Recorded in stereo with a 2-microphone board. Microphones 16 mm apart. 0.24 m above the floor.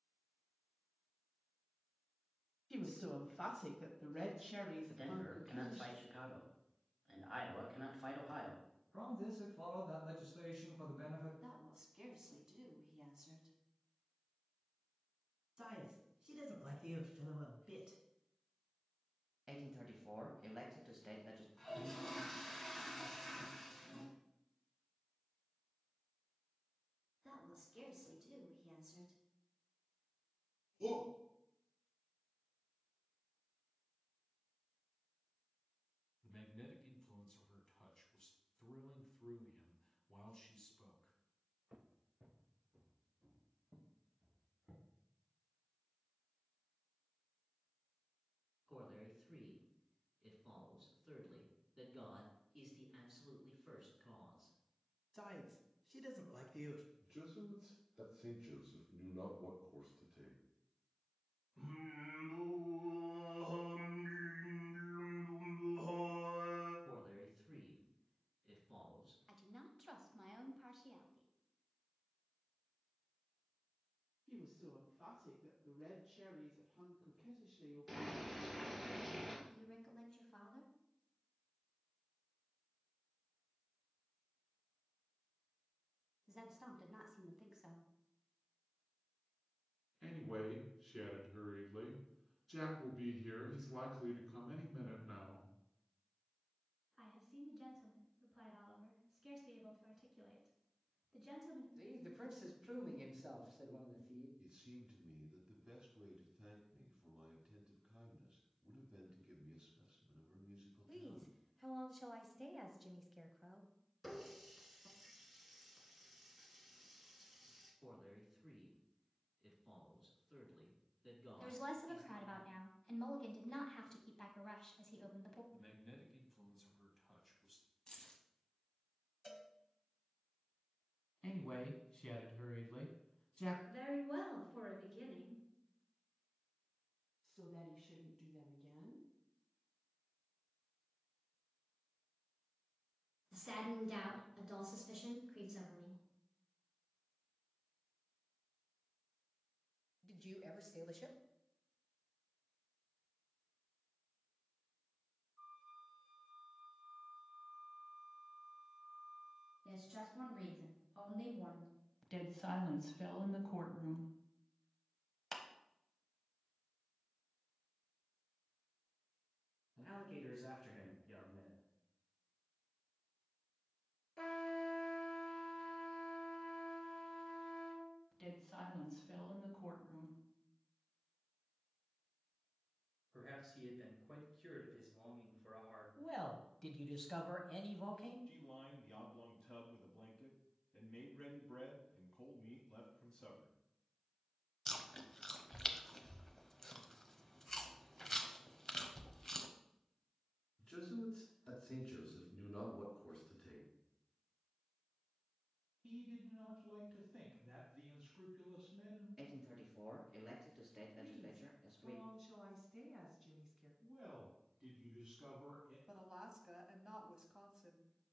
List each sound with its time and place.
2.7 s a woman speaking: 15° left (ahead or behind), 1.1 m; by 5.9 s 5° right (ahead or behind), 1.9 m
4.9 s a man speaking: 15° right (ahead or behind), 1.8 m
8.9 s a man speaking: 5° left (ahead or behind), 3.5 m
11.4 s a woman speaking: 35° right (ahead or behind), 1.6 m
15.6 s a man speaking: 45° right (ahead or behind), 2.5 m
19.5 s a man speaking: 20° right (ahead or behind), 1.2 m
21.6 s a toilet flushing: 20° left (ahead or behind), 2 m
27.2 s a woman speaking: 10° right (ahead or behind), 3.5 m
30.8 s a shout: 15° right (ahead or behind), 3.5 m
36.2 s a man speaking: 45° left (ahead or behind), 1.5 m
41.7 s footsteps: 75° right (ahead or behind), 0.7 m; by 44.8 s 30° right (ahead or behind), 5 m
48.7 s a man speaking: 5° right (ahead or behind), 3 m
55.1 s a man speaking: 5° right (ahead or behind), 1.4 m
57.0 s a man speaking: 20° right (ahead or behind), 4.5 m
61.6 s singing: 10° right (ahead or behind), 2 m
66.8 s a man speaking: centre (ahead or behind), 3.5 m
69.3 s a woman speaking: 20° right (ahead or behind), 1.0 m
74.3 s a woman speaking: 15° right (ahead or behind), 3.5 m
77.9 s boiling: 5° right (ahead or behind), 2.5 m
79.5 s a woman speaking: 35° left (ahead or behind), 1.5 m
86.3 s a woman speaking: 25° right (ahead or behind), 1.5 m
90.0 s a man speaking: centre (ahead or behind), 2.5 m
97.0 s a woman speaking: 10° right (ahead or behind), 2.5 m
101.8 s a man speaking: 25° right (ahead or behind), 1.7 m
104.4 s a man speaking: 40° right (ahead or behind), 1.3 m
110.9 s a woman speaking: 10° right (ahead or behind), 1.0 m
114.0 s a running tap: centre (ahead or behind), 1.8 m
117.8 s a man speaking: 5° right (ahead or behind), 2.5 m
121.4 s a woman speaking: 25° left (ahead or behind), 1.3 m
125.5 s a man speaking: 5° right (ahead or behind), 1.5 m
127.9 s keys jangling: 45° left (ahead or behind), 0.9 m
129.2 s a cowbell: 10° left (ahead or behind), 1.2 m
131.2 s a man speaking: 55° left (ahead or behind), 1.7 m
133.7 s a woman speaking: centre (ahead or behind), 3 m
137.2 s a woman speaking: centre (ahead or behind), 1.5 m
143.3 s a woman speaking: 25° right (ahead or behind), 3 m
150.0 s a man speaking: 15° left (ahead or behind), 1.1 m
155.4 s a flute: 35° right (ahead or behind), 2.5 m
159.7 s a woman speaking: 10° right (ahead or behind), 3 m
162.0 s a woman speaking: 20° left (ahead or behind), 1.1 m
165.3 s a clap: 20° left (ahead or behind), 0.9 m
169.8 s a man speaking: 10° left (ahead or behind), 3 m
174.2 s a trumpet: 55° left (ahead or behind), 1.3 m
178.1 s a woman speaking: 30° left (ahead or behind), 1.8 m
183.1 s a man speaking: centre (ahead or behind), 3.5 m
186.0 s a man speaking: 25° left (ahead or behind), 1.2 m
188.3 s a man speaking: 45° left (ahead or behind), 1.4 m
194.7 s chewing: 25° left (ahead or behind), 0.6 m
200.6 s a man speaking: 30° left (ahead or behind), 2 m
205.8 s a man speaking: 30° right (ahead or behind), 1.5 m
209.2 s a man speaking: 15° right (ahead or behind), 3 m
211.0 s a woman speaking: 5° right (ahead or behind), 2 m
213.8 s a man speaking: 30° right (ahead or behind), 2 m
215.9 s a woman speaking: 30° right (ahead or behind), 1.3 m